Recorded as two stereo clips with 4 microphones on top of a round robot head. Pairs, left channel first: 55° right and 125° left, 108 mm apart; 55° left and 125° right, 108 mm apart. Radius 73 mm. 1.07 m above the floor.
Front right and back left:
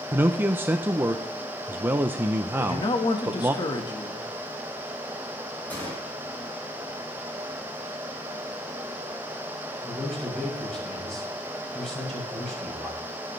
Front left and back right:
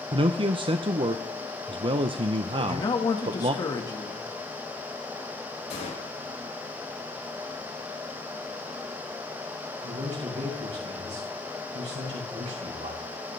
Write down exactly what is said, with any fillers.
Pinocchio set to work as well as he knew how. I do not want to discourage you. The roast of big fish is you're such a thirsty one.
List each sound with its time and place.
0.1 s a man speaking: 165° right, 0.6 m
2.5 s a man speaking: straight ahead, 1.5 m
5.7 s a gunshot: 25° left, 8 m
9.8 s a man speaking: 140° right, 7.5 m